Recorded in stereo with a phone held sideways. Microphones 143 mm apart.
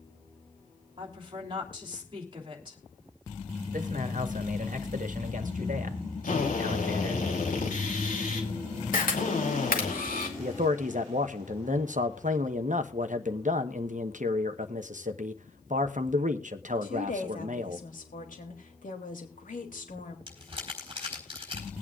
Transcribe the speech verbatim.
I prefer not to speak of it. This man also made an expedition against Judea. Alexander. The authorities at Washington then saw plainly enough what had been done in the interior of Mississippi, far from the reach of telegraphs or mail. Two days after this misfortune, there was a great storm.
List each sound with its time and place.
1.0 s a woman speaking: 35° right (ahead or behind), 3 m
3.7 s a man speaking: 65° right (ahead or behind), 1.6 m
6.2 s a drill: 75° left (ahead or behind), 3 m
8.9 s a camera shutter: 85° left, 2.5 m
10.4 s a man speaking: 60° right (ahead or behind), 1.0 m
16.8 s a woman speaking: 70° left (ahead or behind), 2.5 m
20.3 s crumpling: 35° right (ahead or behind), 4.5 m